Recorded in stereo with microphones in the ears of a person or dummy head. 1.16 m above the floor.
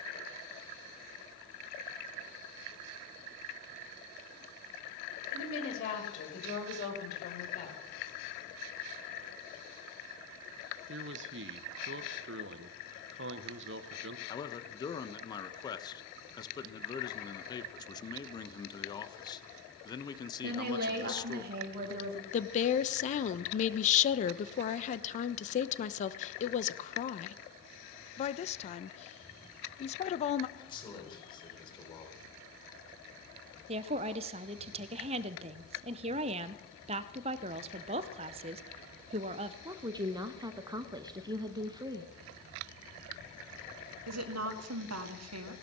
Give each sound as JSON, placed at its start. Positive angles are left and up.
{"t": 5.3, "sound": "a woman speaking", "side_deg": 75, "distance_m": 5.0}
{"t": 10.9, "sound": "a man speaking", "side_deg": -50, "distance_m": 0.8}
{"t": 14.3, "sound": "a man speaking", "side_deg": 25, "distance_m": 1.1}
{"t": 20.4, "sound": "a woman speaking", "side_deg": -50, "distance_m": 1.8}
{"t": 22.3, "sound": "a woman speaking", "side_deg": 40, "distance_m": 0.9}
{"t": 28.2, "sound": "a woman speaking", "side_deg": 35, "distance_m": 0.6}
{"t": 30.6, "sound": "a man speaking", "side_deg": 25, "distance_m": 3.5}
{"t": 33.7, "sound": "a woman speaking", "side_deg": -30, "distance_m": 0.7}
{"t": 39.6, "sound": "a woman speaking", "side_deg": -15, "distance_m": 0.8}
{"t": 44.1, "sound": "a woman speaking", "side_deg": -80, "distance_m": 1.7}